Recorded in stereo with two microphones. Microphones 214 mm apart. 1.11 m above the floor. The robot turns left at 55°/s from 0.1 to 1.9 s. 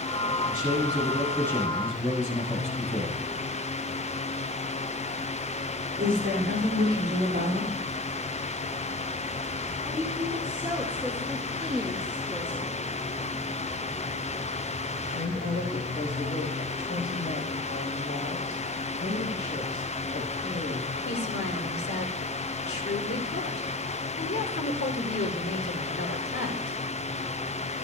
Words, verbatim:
James of the Watford James rose in a post before. Is there nothing we can do about it? I think it's so excessively clean, Missus Wilson. And the other was the work of twenty men on the walls, twenty ships, or clean. He smiled and said, shrewdly put. And yet from the point of view of the native, no attack.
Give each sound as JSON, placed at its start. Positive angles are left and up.
{"t": 0.5, "sound": "a man speaking", "azimuth_deg": -135, "distance_m": 6.0}
{"t": 6.0, "sound": "a woman speaking", "side_deg": -40, "distance_m": 8.0}
{"t": 9.8, "sound": "a woman speaking", "side_deg": -5, "distance_m": 1.9}
{"t": 15.0, "sound": "a woman speaking", "side_deg": 50, "distance_m": 6.0}
{"t": 21.1, "sound": "a woman speaking", "side_deg": 75, "distance_m": 3.5}